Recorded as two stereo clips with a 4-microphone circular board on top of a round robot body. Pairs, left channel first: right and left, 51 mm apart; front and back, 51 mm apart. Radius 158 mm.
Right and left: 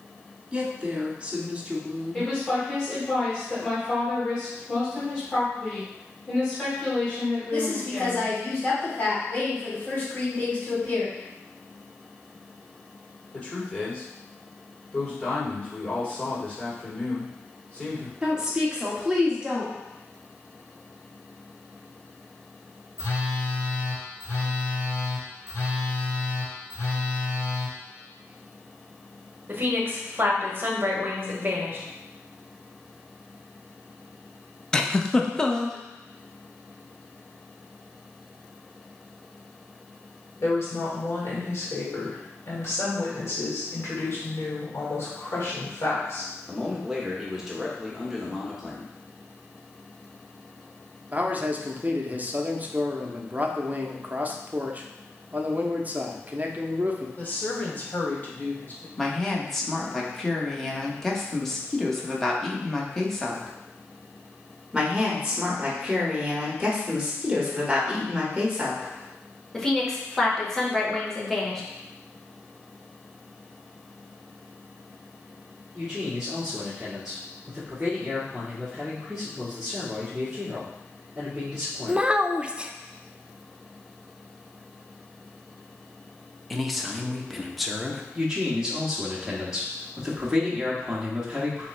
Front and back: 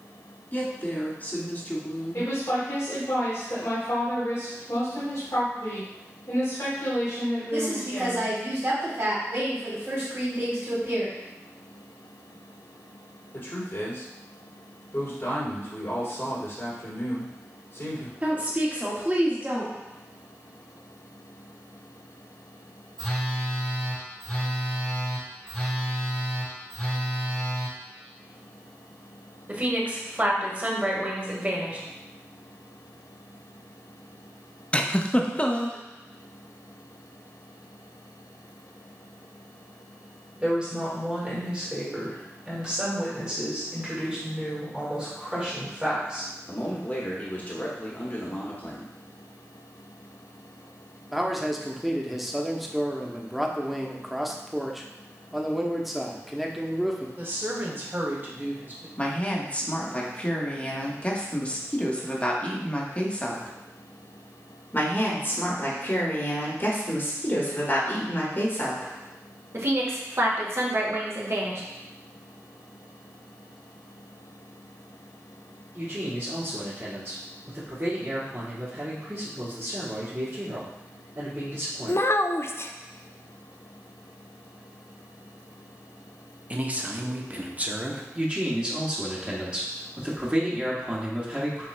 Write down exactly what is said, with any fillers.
Get there, said Mister Blue. It was by his advice that my father risked most of his property in the speculation that... This is because I have used up the fat, waiting for the first green things to appear. The truth is, those diamonds we all saw this afternoon seem to... Don't speak so, please don't. The phoenix flapped its sunbright wings and vanished. There was not one in his favor, and some witnesses introduced new, almost crushing facts. A moment later, he was directly under the monoplane. Bowers has completed his southern storeroom and brought the wing across the porch on the windward side, connecting the roofing. The servants hurried to do his business. My hands smart like fury, and I guess the mosquitoes have about eaten my face off. My hands smart like fury, and I guess the mosquitoes have about eaten my face off. The phoenix flapped its sunbright wings and vanished. Eugene is also in attendance, with the pervading air upon him of having presupposed the ceremony to be a funeral, and of being disappointed. Mouse! Any sign we've been observed? Eugene is also in attendance, with the pervading air upon him of having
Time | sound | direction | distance
0.5 | a woman speaking | 30° left | 1.6 m
2.1 | a woman speaking | 20° right | 2 m
7.5 | a woman speaking | 150° right | 2.5 m
13.3 | a man speaking | 35° right | 2.5 m
18.2 | a woman speaking | 150° left | 1.5 m
23.0 | a phone buzzing | 75° right | 2.5 m
29.5 | a woman speaking | 125° left | 1.5 m
34.7 | a giggle | 30° right | 0.7 m
40.4 | a woman speaking | 110° right | 2.0 m
46.5 | a man speaking | 10° left | 1.3 m
51.1 | a man speaking | 95° left | 0.9 m
57.2 | a woman speaking | 140° right | 1.8 m
59.0 | a woman speaking | 20° right | 1.3 m
64.7 | a woman speaking | 10° left | 1.4 m
69.5 | a woman speaking | 170° right | 1.4 m
75.7 | a man speaking | 165° left | 2.0 m
81.9 | a child speaking | 25° left | 0.6 m
86.5 | a man speaking | 175° left | 0.9 m
88.2 | a man speaking | 145° left | 1.4 m